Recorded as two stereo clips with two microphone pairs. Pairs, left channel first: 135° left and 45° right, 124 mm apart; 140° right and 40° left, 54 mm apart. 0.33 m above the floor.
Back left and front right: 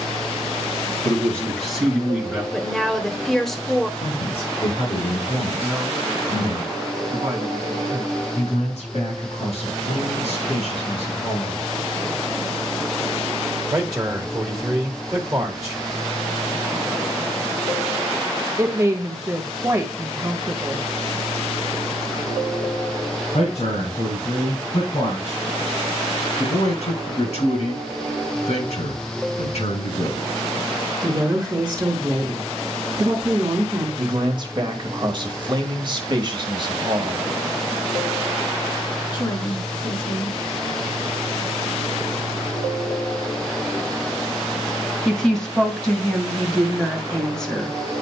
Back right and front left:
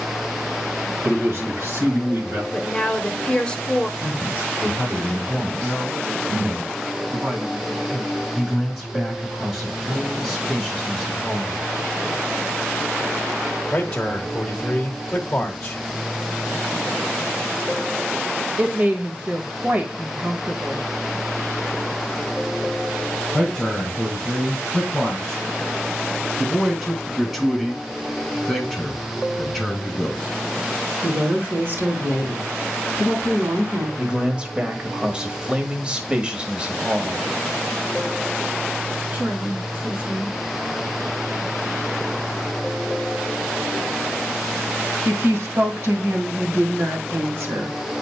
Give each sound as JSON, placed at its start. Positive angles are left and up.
{"t": 1.0, "sound": "a man speaking", "azimuth_deg": 70, "distance_m": 2.5}
{"t": 2.5, "sound": "a woman speaking", "azimuth_deg": -135, "distance_m": 1.0}
{"t": 4.0, "sound": "a man speaking", "azimuth_deg": 100, "distance_m": 4.5}
{"t": 5.6, "sound": "a man speaking", "azimuth_deg": -10, "distance_m": 2.5}
{"t": 8.3, "sound": "a man speaking", "azimuth_deg": 115, "distance_m": 4.0}
{"t": 13.7, "sound": "a man speaking", "azimuth_deg": -90, "distance_m": 1.3}
{"t": 18.6, "sound": "a woman speaking", "azimuth_deg": -5, "distance_m": 1.2}
{"t": 23.3, "sound": "a man speaking", "azimuth_deg": 120, "distance_m": 2.5}
{"t": 26.4, "sound": "a man speaking", "azimuth_deg": 120, "distance_m": 3.5}
{"t": 31.0, "sound": "a woman speaking", "azimuth_deg": 0, "distance_m": 3.0}
{"t": 34.0, "sound": "a man speaking", "azimuth_deg": -25, "distance_m": 1.3}
{"t": 39.1, "sound": "a woman speaking", "azimuth_deg": 85, "distance_m": 4.5}
{"t": 45.0, "sound": "a woman speaking", "azimuth_deg": 50, "distance_m": 2.0}